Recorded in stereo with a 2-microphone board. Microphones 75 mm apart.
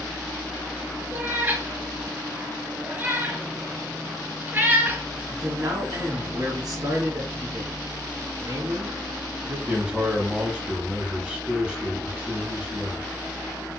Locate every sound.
1.1 s a cat meowing: 30° right (ahead or behind), 1.6 m
5.3 s a man speaking: 60° right (ahead or behind), 2.5 m
9.7 s a man speaking: 15° right (ahead or behind), 1.8 m